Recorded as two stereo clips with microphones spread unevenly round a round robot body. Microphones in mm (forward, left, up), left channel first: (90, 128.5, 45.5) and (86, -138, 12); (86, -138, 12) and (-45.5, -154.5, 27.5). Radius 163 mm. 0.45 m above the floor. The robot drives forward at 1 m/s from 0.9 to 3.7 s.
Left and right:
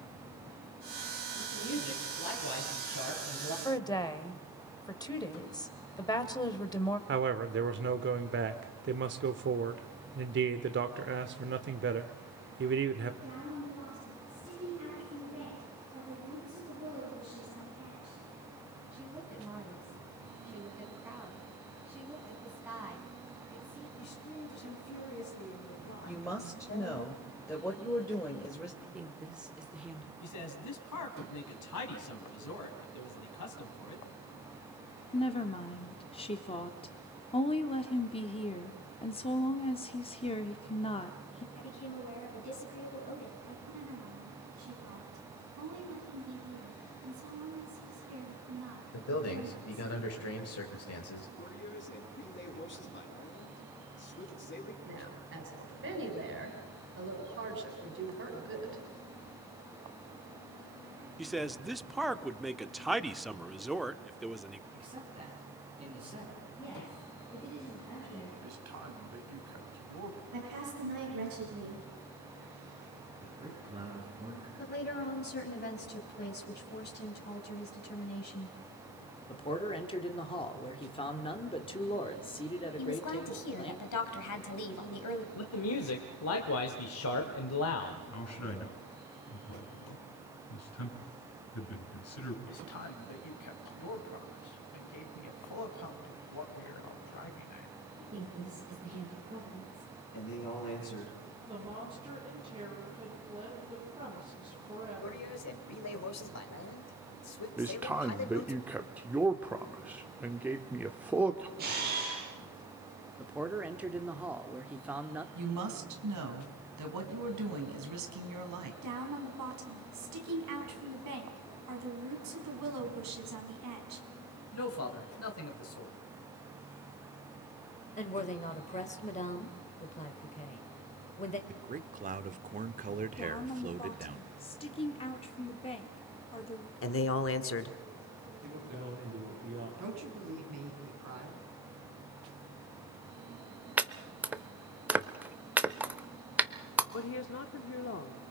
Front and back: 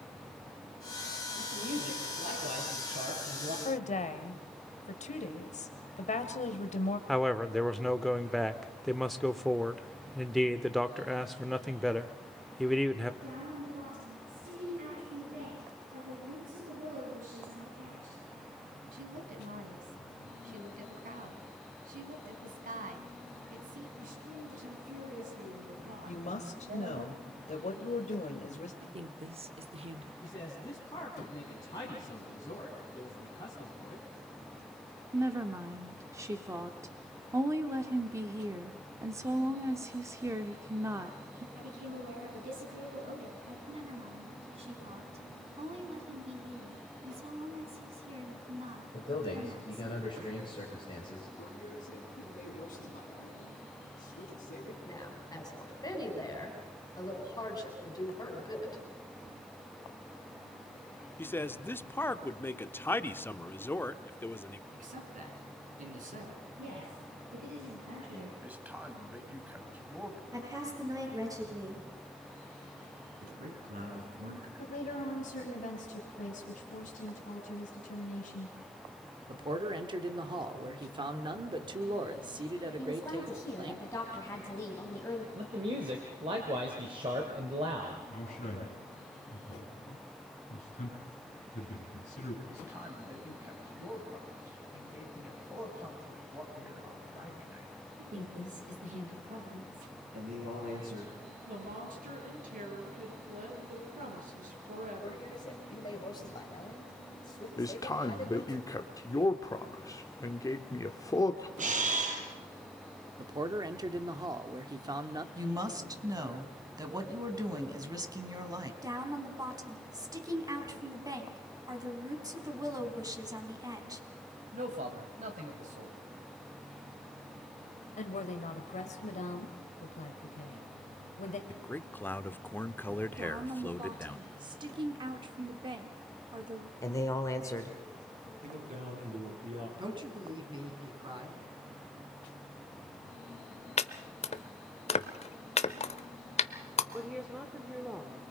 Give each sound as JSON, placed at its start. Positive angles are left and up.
{"t": 1.4, "sound": "a man speaking", "azimuth_deg": 145, "distance_m": 9.0}
{"t": 3.6, "sound": "a woman speaking", "azimuth_deg": 10, "distance_m": 2.0}
{"t": 7.1, "sound": "a man speaking", "azimuth_deg": -75, "distance_m": 1.0}
{"t": 13.2, "sound": "a woman speaking", "azimuth_deg": -170, "distance_m": 9.0}
{"t": 18.9, "sound": "a woman speaking", "azimuth_deg": -175, "distance_m": 3.5}
{"t": 24.0, "sound": "a woman speaking", "azimuth_deg": 150, "distance_m": 3.5}
{"t": 26.1, "sound": "a woman speaking", "azimuth_deg": 5, "distance_m": 2.5}
{"t": 28.8, "sound": "a woman speaking", "azimuth_deg": -165, "distance_m": 1.4}
{"t": 30.2, "sound": "a man speaking", "azimuth_deg": 80, "distance_m": 4.0}
{"t": 35.1, "sound": "a woman speaking", "azimuth_deg": 140, "distance_m": 1.0}
{"t": 41.5, "sound": "a woman speaking", "azimuth_deg": 160, "distance_m": 5.5}
{"t": 43.7, "sound": "a woman speaking", "azimuth_deg": -135, "distance_m": 5.0}
{"t": 48.9, "sound": "a man speaking", "azimuth_deg": 65, "distance_m": 2.5}
{"t": 51.4, "sound": "a man speaking", "azimuth_deg": 40, "distance_m": 5.0}
{"t": 54.9, "sound": "a woman speaking", "azimuth_deg": -50, "distance_m": 4.5}
{"t": 61.2, "sound": "a man speaking", "azimuth_deg": -20, "distance_m": 0.9}
{"t": 64.7, "sound": "a man speaking", "azimuth_deg": -165, "distance_m": 6.0}
{"t": 66.6, "sound": "a woman speaking", "azimuth_deg": 170, "distance_m": 8.5}
{"t": 68.4, "sound": "a man speaking", "azimuth_deg": -95, "distance_m": 4.0}
{"t": 70.3, "sound": "a woman speaking", "azimuth_deg": -110, "distance_m": 8.5}
{"t": 73.2, "sound": "a man speaking", "azimuth_deg": -165, "distance_m": 6.0}
{"t": 74.6, "sound": "a woman speaking", "azimuth_deg": 35, "distance_m": 4.0}
{"t": 79.3, "sound": "a man speaking", "azimuth_deg": 155, "distance_m": 1.5}
{"t": 82.8, "sound": "a woman speaking", "azimuth_deg": 85, "distance_m": 3.0}
{"t": 85.3, "sound": "a man speaking", "azimuth_deg": 125, "distance_m": 1.3}
{"t": 88.1, "sound": "a man speaking", "azimuth_deg": 65, "distance_m": 5.0}
{"t": 92.5, "sound": "a man speaking", "azimuth_deg": 110, "distance_m": 3.5}
{"t": 98.0, "sound": "a woman speaking", "azimuth_deg": -160, "distance_m": 9.5}
{"t": 100.1, "sound": "a man speaking", "azimuth_deg": 140, "distance_m": 8.5}
{"t": 101.5, "sound": "a woman speaking", "azimuth_deg": -165, "distance_m": 7.5}
{"t": 105.0, "sound": "a man speaking", "azimuth_deg": 70, "distance_m": 2.5}
{"t": 107.6, "sound": "a man speaking", "azimuth_deg": -20, "distance_m": 1.1}
{"t": 111.6, "sound": "a camera shutter", "azimuth_deg": -155, "distance_m": 4.5}
{"t": 113.2, "sound": "a man speaking", "azimuth_deg": -150, "distance_m": 0.9}
{"t": 115.3, "sound": "a woman speaking", "azimuth_deg": -110, "distance_m": 3.5}
{"t": 118.8, "sound": "a woman speaking", "azimuth_deg": -110, "distance_m": 4.0}
{"t": 124.5, "sound": "a man speaking", "azimuth_deg": 135, "distance_m": 2.0}
{"t": 128.0, "sound": "a woman speaking", "azimuth_deg": 25, "distance_m": 1.7}
{"t": 131.5, "sound": "a man speaking", "azimuth_deg": -55, "distance_m": 0.9}
{"t": 133.2, "sound": "a woman speaking", "azimuth_deg": 155, "distance_m": 1.1}
{"t": 136.8, "sound": "a man speaking", "azimuth_deg": 65, "distance_m": 1.4}
{"t": 138.4, "sound": "a man speaking", "azimuth_deg": -150, "distance_m": 8.5}
{"t": 139.8, "sound": "a man speaking", "azimuth_deg": -120, "distance_m": 6.0}
{"t": 143.8, "sound": "chopping", "azimuth_deg": -10, "distance_m": 1.0}
{"t": 146.9, "sound": "a woman speaking", "azimuth_deg": 95, "distance_m": 0.8}